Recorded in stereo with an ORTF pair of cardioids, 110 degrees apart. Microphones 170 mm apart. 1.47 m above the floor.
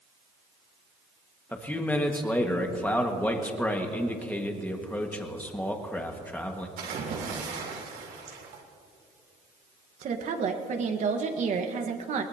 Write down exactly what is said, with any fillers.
A few minutes later, a cloud of white spray indicated the approach of a small craft traveling. To the public, for the indulgent ear, it has a clump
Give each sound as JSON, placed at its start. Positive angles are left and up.
{"t": 1.5, "sound": "a man speaking", "azimuth_deg": 10, "distance_m": 1.7}
{"t": 6.8, "sound": "a splash", "azimuth_deg": -65, "distance_m": 3.5}
{"t": 10.0, "sound": "a woman speaking", "azimuth_deg": -45, "distance_m": 1.5}